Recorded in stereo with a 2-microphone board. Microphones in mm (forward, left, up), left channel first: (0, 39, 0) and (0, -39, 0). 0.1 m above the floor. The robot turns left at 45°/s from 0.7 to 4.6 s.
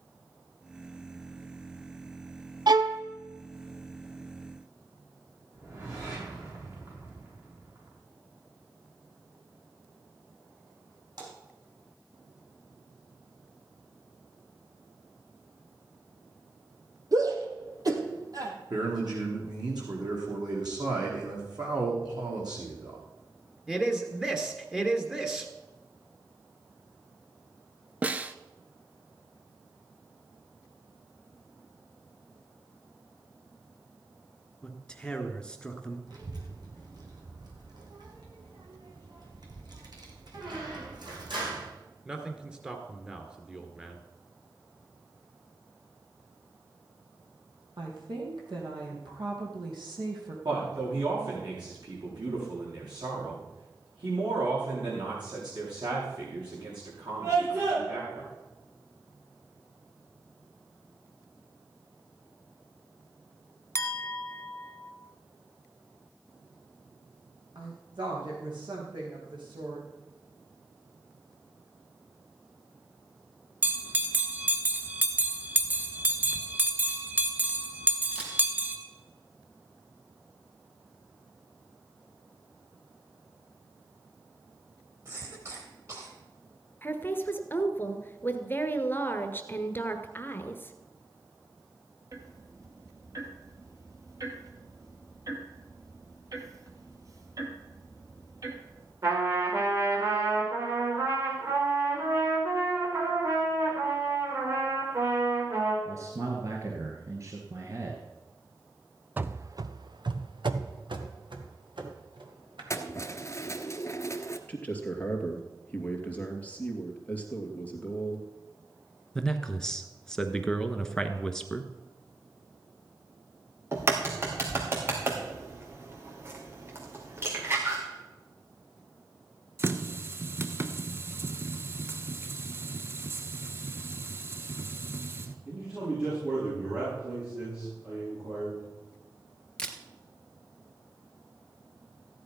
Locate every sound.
2.7 s a violin: 60° right (ahead or behind), 0.8 m; by 3.0 s 45° right (ahead or behind), 0.8 m
5.5 s a whoosh: 35° right (ahead or behind), 7.5 m
11.2 s a splash: 60° right (ahead or behind), 4.5 m
17.1 s a shout: 50° right (ahead or behind), 3 m
18.7 s a man speaking: 55° right (ahead or behind), 5 m
23.7 s a man speaking: 5° right (ahead or behind), 1.8 m
28.0 s a snare drum: 20° right (ahead or behind), 0.7 m
34.6 s a man speaking: 10° left (ahead or behind), 1.4 m
36.1 s a child speaking: 60° right (ahead or behind), 3 m
40.3 s a squeak: 70° right (ahead or behind), 4 m
42.0 s a man speaking: 10° right (ahead or behind), 1.8 m
47.8 s a woman speaking: 70° right (ahead or behind), 4 m
50.5 s a man speaking: 65° right (ahead or behind), 7.5 m
57.2 s a scream: 45° right (ahead or behind), 9 m
63.8 s a clink: 35° left (ahead or behind), 0.8 m
67.5 s a woman speaking: 75° right (ahead or behind), 5.5 m
73.6 s a bell: 20° right (ahead or behind), 1.4 m
78.2 s a camera shutter: 15° right (ahead or behind), 3 m
85.0 s a cough: 35° right (ahead or behind), 3.5 m
86.8 s a woman speaking: 25° left (ahead or behind), 1.3 m
92.1 s ticking: 45° right (ahead or behind), 2 m
99.0 s a trumpet: 50° right (ahead or behind), 5 m
105.8 s a man speaking: 40° right (ahead or behind), 1.9 m
109.2 s running footsteps: 25° right (ahead or behind), 0.8 m; by 112.6 s 80° right, 3.5 m
112.7 s keys jangling: 40° left (ahead or behind), 1.0 m
114.5 s a man speaking: 20° left (ahead or behind), 2.5 m
119.2 s a man speaking: 10° left (ahead or behind), 1.1 m
123.7 s a crack: 35° right (ahead or behind), 3 m
129.6 s a running tap: 30° right (ahead or behind), 0.9 m
135.4 s a man speaking: 40° right (ahead or behind), 7 m
139.6 s a camera shutter: 10° left (ahead or behind), 1.4 m